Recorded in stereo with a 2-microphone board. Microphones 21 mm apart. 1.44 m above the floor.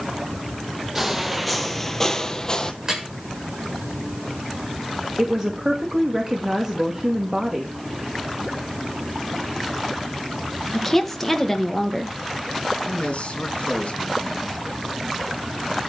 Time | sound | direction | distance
0.9 | footsteps | 10° right (ahead or behind) | 1.9 m
2.8 | dripping | 30° right (ahead or behind) | 7 m
5.2 | a woman speaking | 30° right (ahead or behind) | 2.5 m
10.7 | a woman speaking | 5° left (ahead or behind) | 1.9 m
12.8 | a man speaking | 75° left (ahead or behind) | 2.5 m